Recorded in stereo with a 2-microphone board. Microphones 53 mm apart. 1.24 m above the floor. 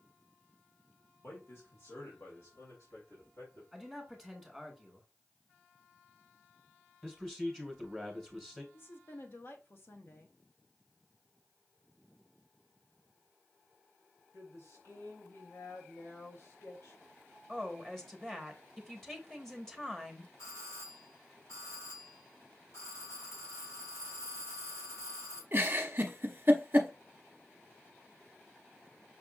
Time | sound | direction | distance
1.2 | a man speaking | 55° left (ahead or behind) | 1.9 m
3.7 | a man speaking | 5° left (ahead or behind) | 2 m
7.0 | a man speaking | 10° left (ahead or behind) | 1.7 m
8.7 | a woman speaking | 50° left (ahead or behind) | 1.0 m
14.3 | a woman speaking | 65° left (ahead or behind) | 2.5 m
17.5 | a woman speaking | 5° left (ahead or behind) | 1.2 m
20.4 | a doorbell | 85° left | 4 m
25.5 | a giggle | 35° right (ahead or behind) | 0.9 m